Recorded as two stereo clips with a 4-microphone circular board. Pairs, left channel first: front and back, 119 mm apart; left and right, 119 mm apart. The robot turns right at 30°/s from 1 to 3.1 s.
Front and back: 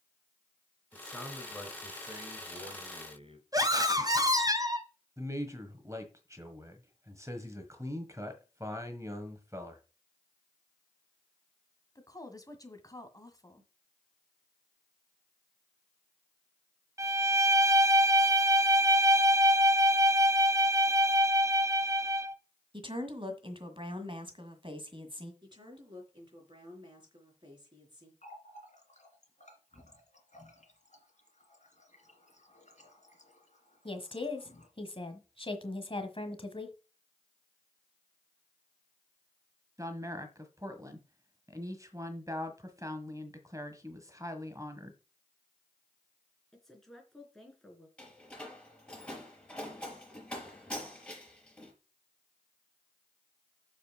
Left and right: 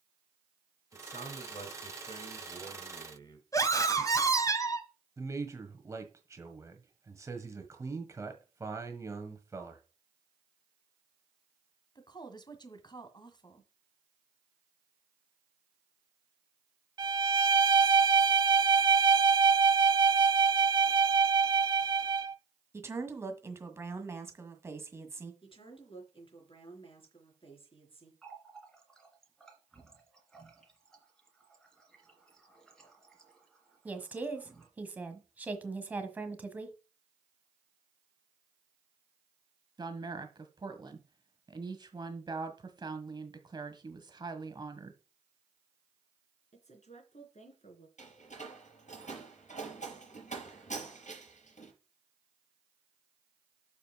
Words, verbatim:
It sounded like the famed warning wave. The major liked Joe Wegg and says he's a clean-cut, fine young feller. The cold is what you would call awful. He turned to look into a brown mask of a face he had seen. He turned to look into a brown mask of a face he had seen. Yes, 'tis, he said, shaking his head affirmatively. John Merrick of Portland, and each one bowed profoundly and declared he was highly honored. It's a dreadful thing for Wilkie.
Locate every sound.
0.9 s a man speaking: 80° left, 4 m; by 3.4 s 140° left, 4 m
3.5 s a scream: 135° left, 1.5 m
5.2 s a man speaking: 135° right, 1.4 m
11.9 s a woman speaking: 50° left, 1.7 m
17.0 s a violin: 125° right, 0.8 m
22.7 s a woman speaking: 155° right, 1.7 m
25.4 s a woman speaking: 130° left, 4 m
28.2 s a running tap: 5° left, 2.5 m
33.9 s a woman speaking: 15° right, 1.4 m
39.8 s a woman speaking: 130° right, 1.4 m
46.5 s a woman speaking: 85° left, 3 m
48.0 s a door slam: 80° left, 5 m